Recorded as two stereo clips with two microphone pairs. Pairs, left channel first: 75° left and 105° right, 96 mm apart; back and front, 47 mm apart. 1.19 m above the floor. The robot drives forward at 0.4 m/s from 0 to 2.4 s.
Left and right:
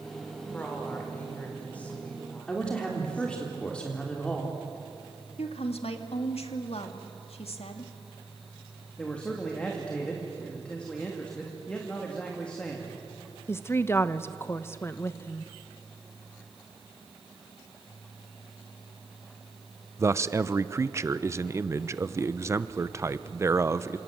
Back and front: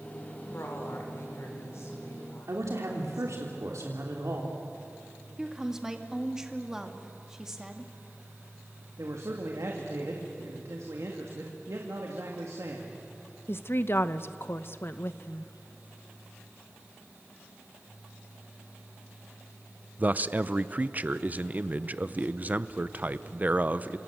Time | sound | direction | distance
0.5 | a woman speaking | 145° left | 5 m
2.5 | a woman speaking | 5° right | 3 m
5.4 | a woman speaking | 75° left | 2 m
9.0 | a man speaking | 5° right | 2.5 m
13.5 | a woman speaking | 140° left | 0.9 m
20.0 | a man speaking | 55° right | 0.7 m